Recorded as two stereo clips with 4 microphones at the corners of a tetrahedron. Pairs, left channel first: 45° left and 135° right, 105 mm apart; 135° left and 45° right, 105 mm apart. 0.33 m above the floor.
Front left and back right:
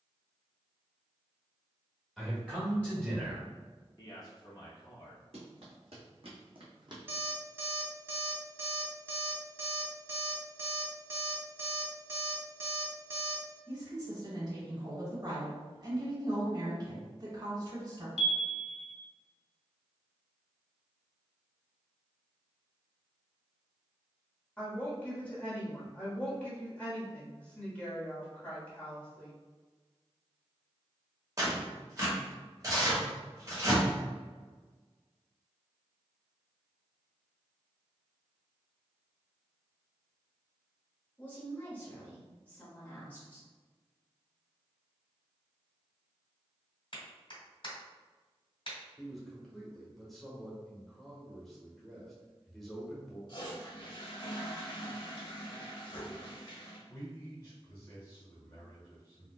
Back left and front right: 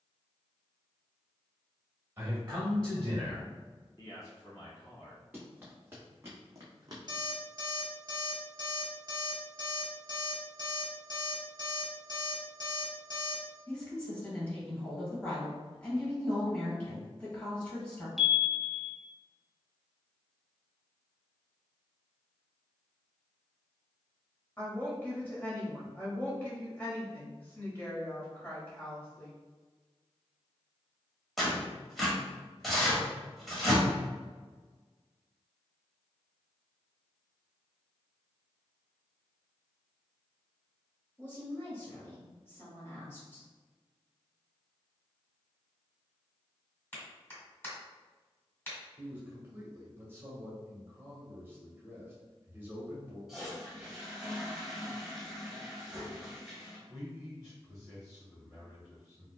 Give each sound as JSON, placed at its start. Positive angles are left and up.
{"t": 2.2, "sound": "a man speaking", "azimuth_deg": -45, "distance_m": 0.9}
{"t": 4.0, "sound": "a man speaking", "azimuth_deg": 85, "distance_m": 1.5}
{"t": 5.3, "sound": "running footsteps", "azimuth_deg": -120, "distance_m": 1.8}
{"t": 7.1, "sound": "an alarm clock", "azimuth_deg": -70, "distance_m": 0.9}
{"t": 13.7, "sound": "a woman speaking", "azimuth_deg": -150, "distance_m": 1.8}
{"t": 18.2, "sound": "a chime", "azimuth_deg": -135, "distance_m": 0.6}
{"t": 24.6, "sound": "a woman speaking", "azimuth_deg": 100, "distance_m": 1.3}
{"t": 31.4, "sound": "tearing paper", "azimuth_deg": -135, "distance_m": 1.3}
{"t": 41.2, "sound": "a woman speaking", "azimuth_deg": 100, "distance_m": 1.3}
{"t": 46.9, "sound": "a clap", "azimuth_deg": 70, "distance_m": 1.9}
{"t": 49.0, "sound": "a man speaking", "azimuth_deg": -40, "distance_m": 1.1}
{"t": 53.3, "sound": "a toilet flushing", "azimuth_deg": 40, "distance_m": 1.3}
{"t": 56.9, "sound": "a man speaking", "azimuth_deg": 30, "distance_m": 1.4}